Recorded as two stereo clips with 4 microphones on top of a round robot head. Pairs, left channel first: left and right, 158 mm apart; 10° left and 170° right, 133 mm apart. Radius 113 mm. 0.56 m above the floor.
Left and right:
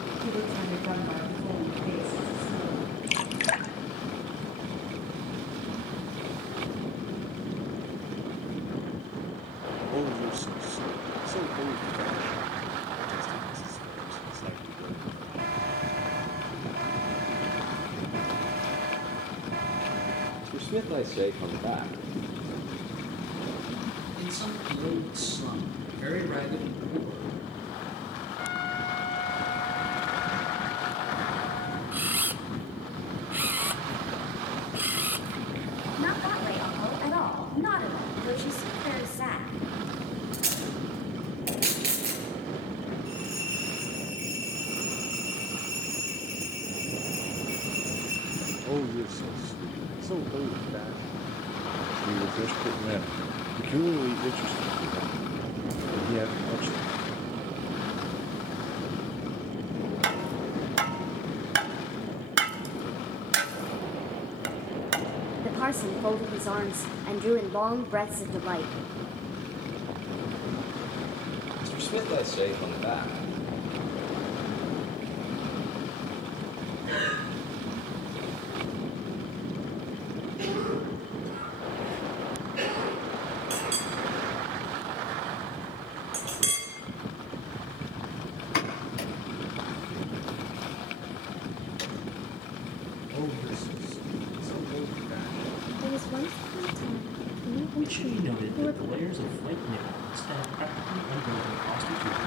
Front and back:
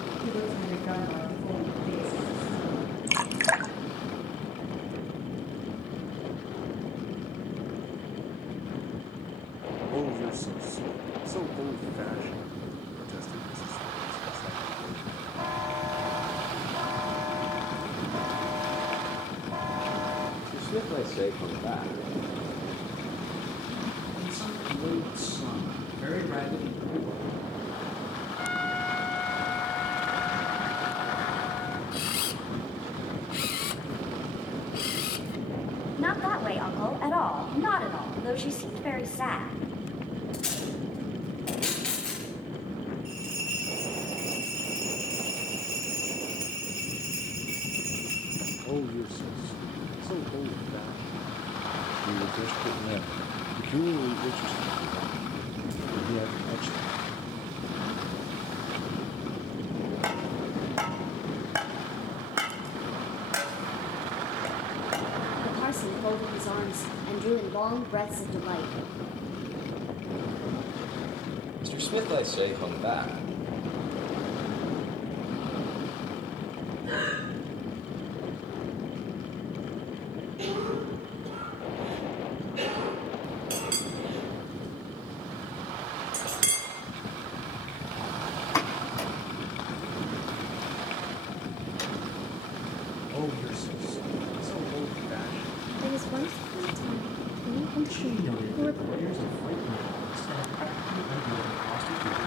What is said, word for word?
Play safe on the back. It's a road song. Very ragged and very well. Not that way, Uncle, at all. Not at all, though she seemed very sad. Oh, you're so sweet. So old fashioned. We were just putting that peculiarly interesting to him. And he hadn't touched it. The parson folded his arms and drew in long breaths of delight. Mister Smith lies safe on the back. She noted that the layers of flake nails instead of practically unveiling prostitution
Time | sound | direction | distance
0.2 | a woman speaking | 35° right | 5.5 m
3.1 | dripping | 125° left | 0.9 m
9.9 | a man speaking | 105° right | 1.3 m
15.4 | a buzzer | 100° right | 2.5 m
20.4 | a man speaking | 55° right | 1.6 m
24.2 | a man speaking | 90° right | 4 m
28.4 | a trumpet | 95° left | 3 m
31.9 | a camera shutter | 10° right | 0.6 m
36.0 | a woman speaking | 95° left | 5 m
40.3 | tape being pulled | 70° right | 9 m
43.0 | a bell | 160° right | 7 m
48.6 | a man speaking | 30° right | 0.9 m
52.0 | a man speaking | 15° right | 0.8 m
55.7 | tearing paper | 85° right | 3.5 m
60.0 | tapping | 90° right | 1.5 m
65.4 | a woman speaking | 15° right | 1.4 m
71.6 | a man speaking | 145° left | 3.5 m
76.8 | breathing | 105° right | 9 m
80.4 | a cough | 125° right | 2.5 m
83.5 | a clink | 145° right | 4.5 m
88.5 | a pop | 80° left | 5 m
93.1 | a man speaking | 105° left | 3 m
95.8 | a woman speaking | 140° left | 1.3 m
97.8 | a man speaking | 60° right | 5.5 m